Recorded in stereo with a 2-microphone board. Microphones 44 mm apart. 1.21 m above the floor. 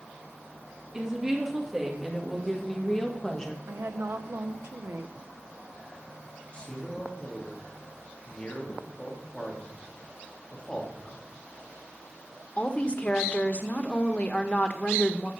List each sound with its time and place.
0.9 s a woman speaking: 10° right (ahead or behind), 3 m; by 3.6 s 20° left (ahead or behind), 1.6 m
3.7 s a woman speaking: 70° right (ahead or behind), 0.5 m
6.5 s a man speaking: 30° left (ahead or behind), 3 m
12.6 s a woman speaking: 30° left (ahead or behind), 1.1 m